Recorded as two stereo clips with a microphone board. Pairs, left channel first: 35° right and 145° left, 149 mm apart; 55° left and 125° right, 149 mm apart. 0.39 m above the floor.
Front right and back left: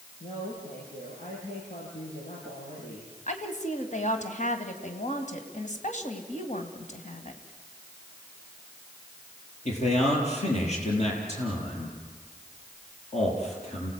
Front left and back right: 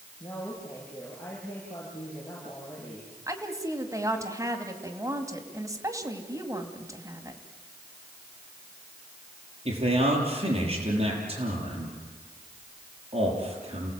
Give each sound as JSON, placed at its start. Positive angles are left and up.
{"t": 0.2, "sound": "a woman speaking", "azimuth_deg": -10, "distance_m": 8.5}
{"t": 3.3, "sound": "a woman speaking", "azimuth_deg": -55, "distance_m": 2.5}
{"t": 9.7, "sound": "a man speaking", "azimuth_deg": -75, "distance_m": 6.5}